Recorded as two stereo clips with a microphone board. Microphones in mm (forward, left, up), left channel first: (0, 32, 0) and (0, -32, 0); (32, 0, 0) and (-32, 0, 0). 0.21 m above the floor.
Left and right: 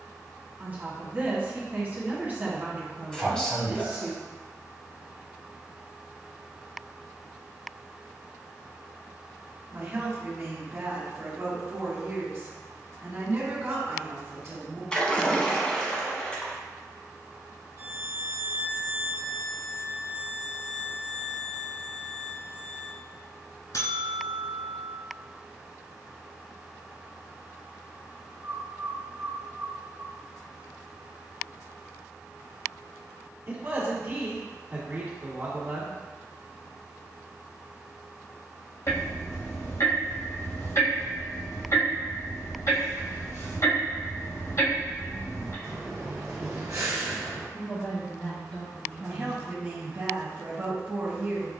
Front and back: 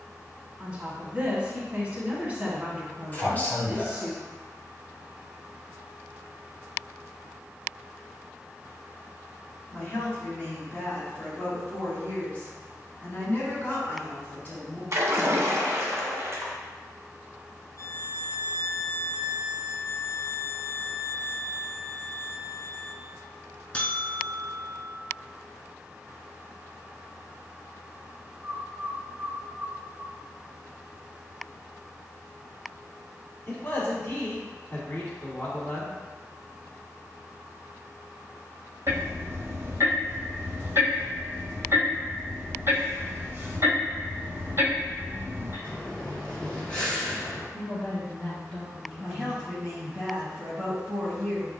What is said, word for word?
On top of this, he placed another set of underclothing, Farsand his suit. My health remained bad for about four years, and I never got my health until more. It was indeed, agreed Gawagwalad. My health remained bad for about four years.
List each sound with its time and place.
0.6 s a woman speaking: 125° right, 1.4 m
3.1 s a man speaking: 25° left, 1.3 m
9.7 s a woman speaking: 45° right, 1.8 m
14.9 s a splash: 160° left, 0.9 m
17.8 s a violin: 45° right, 1.8 m
23.7 s a buzzer: 70° left, 0.8 m
28.4 s a bird: 125° right, 1.1 m
33.5 s a man speaking: 60° right, 1.8 m
38.9 s ticking: 130° left, 1.4 m
45.6 s breathing: 70° right, 1.6 m
47.5 s a woman speaking: 75° left, 1.2 m
49.0 s a woman speaking: 130° right, 1.3 m